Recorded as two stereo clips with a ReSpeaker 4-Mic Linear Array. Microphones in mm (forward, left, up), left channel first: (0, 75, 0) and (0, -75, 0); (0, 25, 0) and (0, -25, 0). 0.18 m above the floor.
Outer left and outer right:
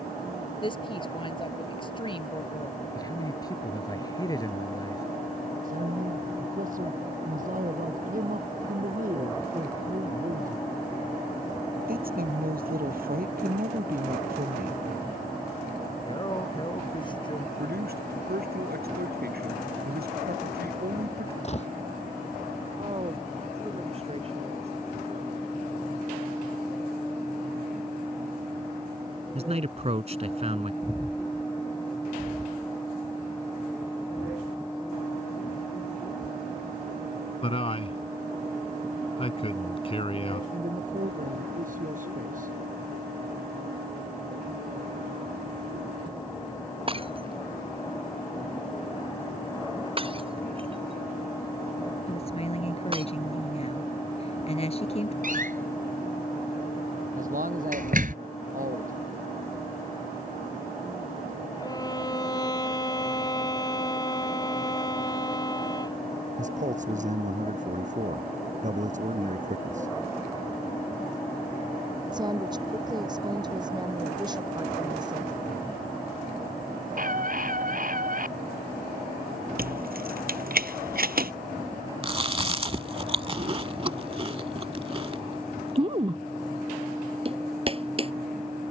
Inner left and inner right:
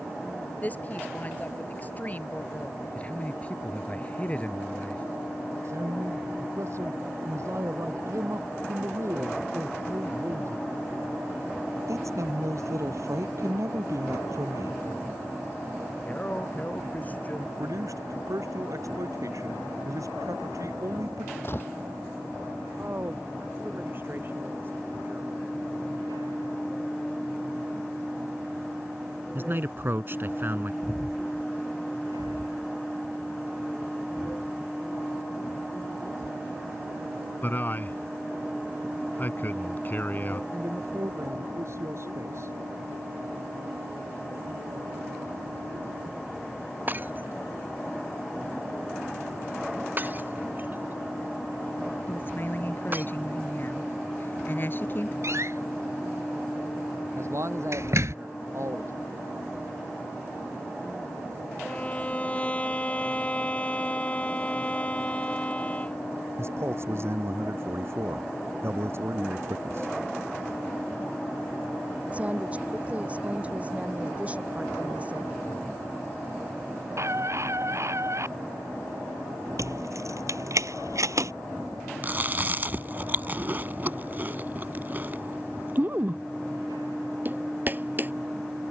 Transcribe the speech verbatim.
This piece winds up with extreme vulgarity. How many people have I hated in my life? That's how Moe's little fight can never be met cleanly. Carol, Carol Christian produced coastal exploitation with his property only to... Oh, illustration. As night approached, I found my... But I... I couldn't carry out... And in the foreground is your space. He was smiling encouragingly now, and as she came... As long as I have lived, always. His pulse was then one hundred forty-four, double its ordinary quickness. Sandwich quickly explained to his men the official part when he said,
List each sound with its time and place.
0.6 s a woman speaking: 30° left (ahead or behind)
3.0 s a man speaking: 25° left (ahead or behind)
5.6 s a man speaking: 60° right (ahead or behind)
11.9 s a woman speaking: 70° right (ahead or behind)
16.1 s a man speaking: 30° left (ahead or behind)
17.6 s a man speaking: 80° right
21.4 s a gunshot: 45° left (ahead or behind)
22.8 s a woman speaking: 40° right (ahead or behind)
29.4 s a man speaking: 45° right (ahead or behind)
30.8 s breathing: 15° right (ahead or behind)
37.4 s a man speaking: 40° left (ahead or behind)
40.5 s a woman speaking: 60° right (ahead or behind)
46.9 s breaking glass: 35° right (ahead or behind)
52.1 s a woman speaking: 40° left (ahead or behind)
55.2 s a door slam: 60° right (ahead or behind)
57.1 s a man speaking: 60° right (ahead or behind)
61.6 s a violin: 25° left (ahead or behind)
66.4 s a man speaking: 50° right (ahead or behind)
72.1 s a woman speaking: 25° right (ahead or behind)
77.0 s a scream: 60° right (ahead or behind)
79.6 s keys jangling: 75° right (ahead or behind)
82.0 s chewing: 35° right (ahead or behind)
87.2 s hammering: 40° right (ahead or behind)